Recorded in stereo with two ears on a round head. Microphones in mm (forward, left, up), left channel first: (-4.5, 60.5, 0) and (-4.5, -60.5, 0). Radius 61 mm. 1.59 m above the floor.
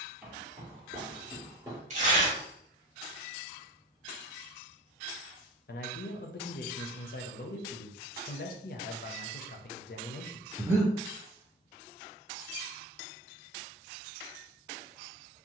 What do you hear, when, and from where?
0.2 s footsteps: 5° right (ahead or behind), 1.8 m; by 1.8 s 15° right (ahead or behind), 1.6 m
1.9 s tearing paper: 50° right (ahead or behind), 1.5 m
5.7 s a man speaking: 70° left (ahead or behind), 0.5 m
10.6 s breathing: 20° right (ahead or behind), 0.6 m